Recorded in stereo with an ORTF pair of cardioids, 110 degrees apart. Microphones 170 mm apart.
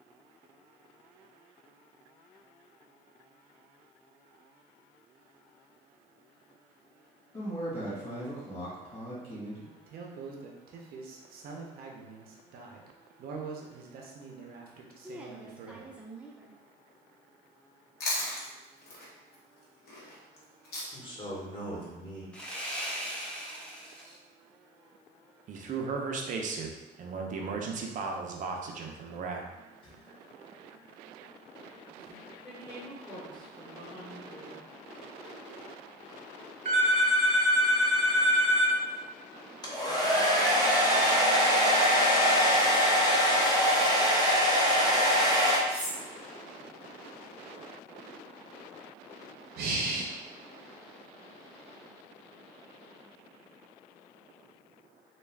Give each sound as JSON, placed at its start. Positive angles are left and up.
{"t": 7.3, "sound": "a man speaking", "azimuth_deg": 35, "distance_m": 1.4}
{"t": 9.8, "sound": "a man speaking", "azimuth_deg": -65, "distance_m": 0.6}
{"t": 15.0, "sound": "a woman speaking", "azimuth_deg": -5, "distance_m": 0.6}
{"t": 18.0, "sound": "chewing", "azimuth_deg": 65, "distance_m": 0.9}
{"t": 20.9, "sound": "a man speaking", "azimuth_deg": 30, "distance_m": 1.2}
{"t": 22.3, "sound": "sawing", "azimuth_deg": 5, "distance_m": 0.6}
{"t": 25.5, "sound": "a man speaking", "azimuth_deg": -50, "distance_m": 0.6}
{"t": 29.7, "sound": "a squeak", "azimuth_deg": 30, "distance_m": 0.8}
{"t": 32.4, "sound": "a woman speaking", "azimuth_deg": 25, "distance_m": 1.2}
{"t": 36.6, "sound": "a phone ringing", "azimuth_deg": -40, "distance_m": 0.6}
{"t": 39.6, "sound": "a hair dryer", "azimuth_deg": 20, "distance_m": 0.7}
{"t": 45.7, "sound": "cutlery clinking", "azimuth_deg": 30, "distance_m": 1.5}
{"t": 49.6, "sound": "breathing", "azimuth_deg": -70, "distance_m": 0.7}